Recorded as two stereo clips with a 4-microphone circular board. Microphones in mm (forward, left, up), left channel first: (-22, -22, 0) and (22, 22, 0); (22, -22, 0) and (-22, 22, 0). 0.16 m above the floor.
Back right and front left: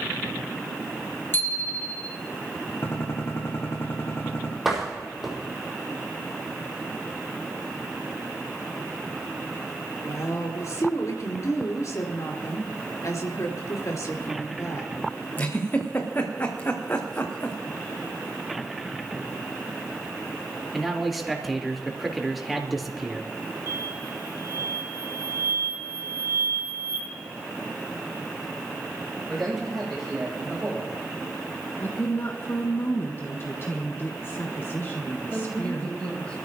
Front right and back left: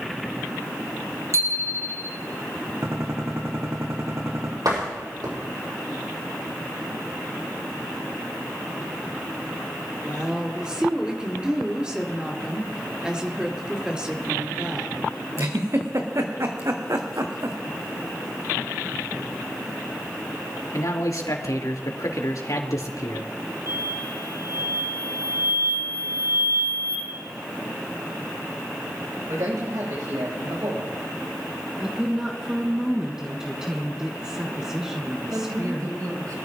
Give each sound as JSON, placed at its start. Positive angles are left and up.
{"t": 1.3, "sound": "a bicycle bell", "azimuth_deg": 170, "distance_m": 3.5}
{"t": 2.8, "sound": "a gunshot", "azimuth_deg": 175, "distance_m": 3.0}
{"t": 4.7, "sound": "a door slam", "azimuth_deg": 135, "distance_m": 5.5}
{"t": 10.0, "sound": "a woman speaking", "azimuth_deg": -150, "distance_m": 3.0}
{"t": 15.4, "sound": "a giggle", "azimuth_deg": 170, "distance_m": 2.5}
{"t": 20.7, "sound": "a man speaking", "azimuth_deg": -40, "distance_m": 3.0}
{"t": 23.7, "sound": "an explosion", "azimuth_deg": 95, "distance_m": 5.5}
{"t": 29.3, "sound": "a man speaking", "azimuth_deg": 140, "distance_m": 9.0}
{"t": 31.8, "sound": "a woman speaking", "azimuth_deg": -150, "distance_m": 1.7}
{"t": 35.3, "sound": "a woman speaking", "azimuth_deg": 155, "distance_m": 7.0}